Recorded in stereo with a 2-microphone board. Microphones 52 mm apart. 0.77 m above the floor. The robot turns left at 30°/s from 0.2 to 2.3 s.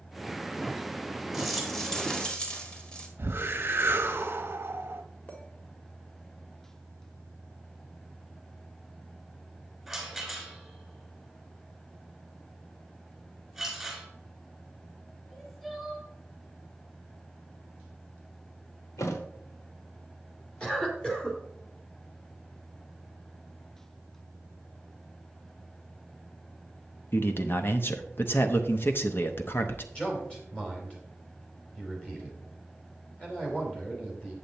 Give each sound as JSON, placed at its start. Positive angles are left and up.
{"t": 1.3, "sound": "a rattle", "side_deg": -5, "distance_m": 1.7}
{"t": 3.2, "sound": "a whoosh", "side_deg": -50, "distance_m": 0.9}
{"t": 5.3, "sound": "a clink", "side_deg": 35, "distance_m": 1.5}
{"t": 9.9, "sound": "a rattle", "side_deg": 0, "distance_m": 3.0}
{"t": 15.3, "sound": "crying", "side_deg": 5, "distance_m": 4.5}
{"t": 19.0, "sound": "a thud", "side_deg": 80, "distance_m": 1.1}
{"t": 20.6, "sound": "a cough", "side_deg": 20, "distance_m": 2.0}
{"t": 27.1, "sound": "a man speaking", "side_deg": 45, "distance_m": 0.7}
{"t": 29.9, "sound": "a man speaking", "side_deg": 20, "distance_m": 3.5}